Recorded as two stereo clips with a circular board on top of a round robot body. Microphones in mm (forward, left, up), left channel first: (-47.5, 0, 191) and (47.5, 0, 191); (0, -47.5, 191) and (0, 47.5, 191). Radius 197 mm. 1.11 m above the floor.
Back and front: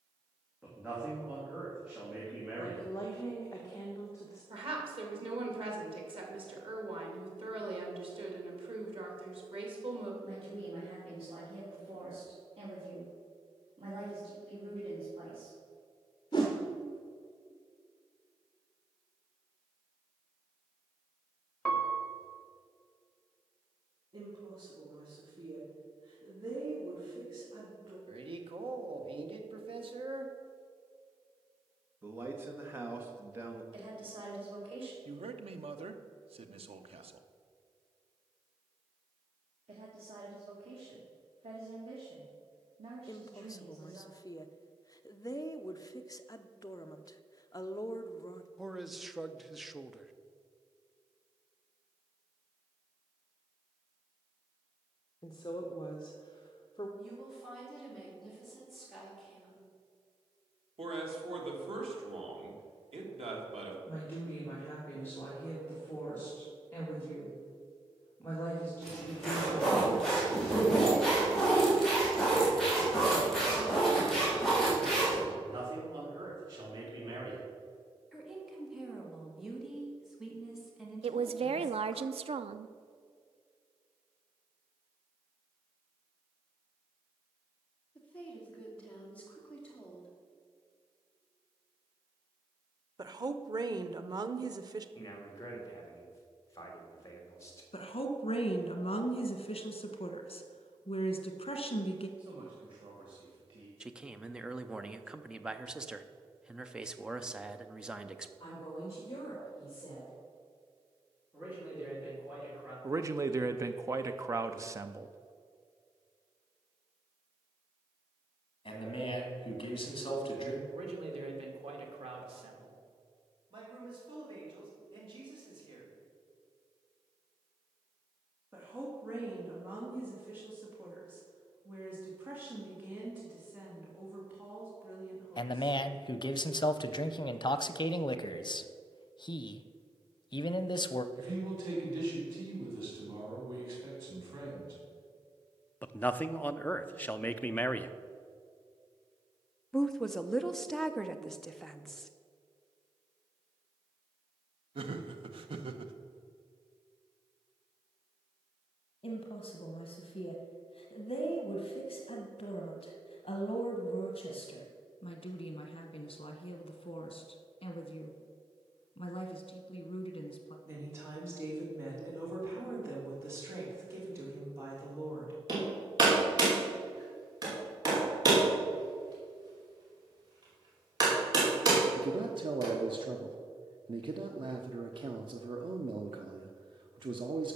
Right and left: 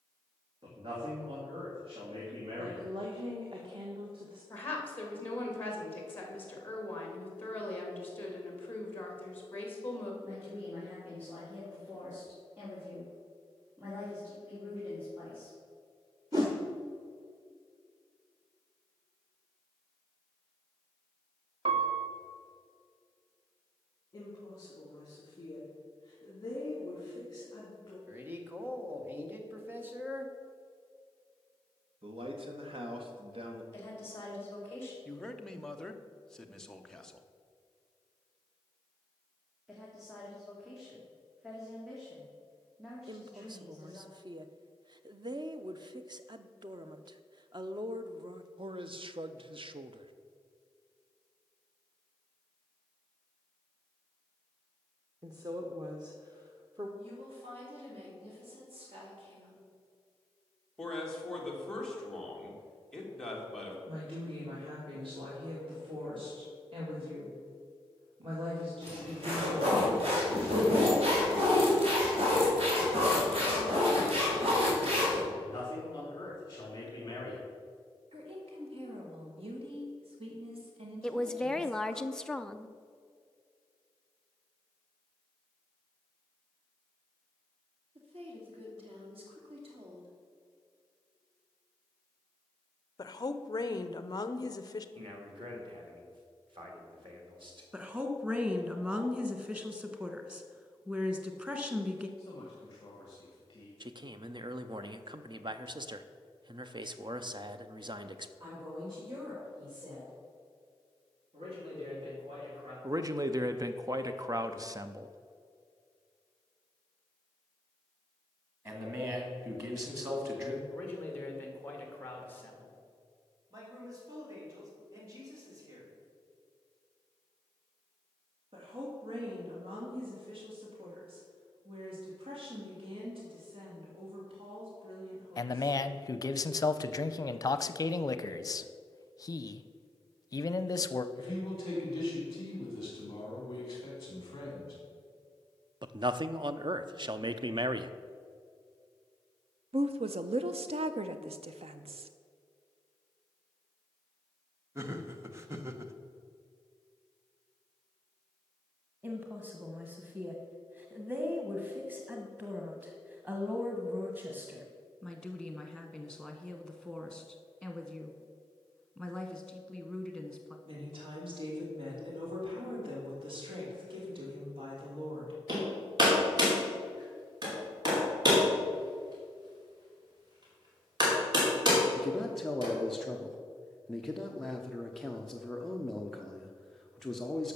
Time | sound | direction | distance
0.6 | a man speaking | 80° left | 3 m
2.6 | a woman speaking | 120° left | 1.3 m
4.5 | a woman speaking | 20° right | 3 m
10.2 | a woman speaking | 20° left | 3 m
16.3 | a whoosh | 140° left | 0.6 m
21.6 | a piano | 105° left | 1.6 m
24.1 | a woman speaking | 35° right | 4 m
28.1 | a man speaking | 20° left | 1.2 m
32.0 | a man speaking | 65° left | 1.5 m
33.7 | a woman speaking | 25° right | 3 m
35.0 | a man speaking | 5° right | 0.9 m
39.7 | a woman speaking | straight ahead | 2 m
43.1 | a woman speaking | 130° left | 0.7 m
48.6 | a man speaking | 90° left | 0.8 m
55.2 | a woman speaking | 135° left | 1.0 m
57.0 | a woman speaking | 90° left | 4 m
60.8 | a man speaking | 5° right | 2.5 m
63.9 | a woman speaking | 110° left | 2.5 m
68.8 | a zipper | 95° left | 3.5 m
75.3 | a man speaking | 35° right | 5 m
78.1 | a woman speaking | 85° left | 2 m
81.0 | a woman speaking | 5° right | 0.6 m
88.0 | a woman speaking | 100° left | 2.5 m
93.0 | a woman speaking | 45° right | 0.9 m
95.0 | a man speaking | 120° left | 2 m
97.7 | a woman speaking | 165° left | 1.3 m
102.2 | a man speaking | 35° right | 2.0 m
103.8 | a man speaking | 80° left | 0.8 m
108.4 | a woman speaking | 120° left | 4 m
111.3 | a man speaking | 75° left | 4.5 m
112.8 | a man speaking | 50° left | 0.8 m
118.7 | a man speaking | 145° left | 2.5 m
120.7 | a man speaking | 20° right | 1.7 m
123.5 | a man speaking | 35° left | 3 m
128.5 | a woman speaking | 70° left | 3 m
135.4 | a man speaking | 140° right | 0.5 m
141.2 | a man speaking | 35° right | 3 m
145.8 | a man speaking | 110° left | 0.7 m
149.7 | a woman speaking | 95° left | 0.6 m
154.8 | laughter | 30° left | 0.9 m
159.0 | a woman speaking | 160° left | 1.2 m
165.0 | a woman speaking | 170° left | 1.1 m
170.7 | a woman speaking | 65° left | 3 m
175.5 | hammering | 45° left | 3 m
181.9 | a man speaking | 5° right | 1.0 m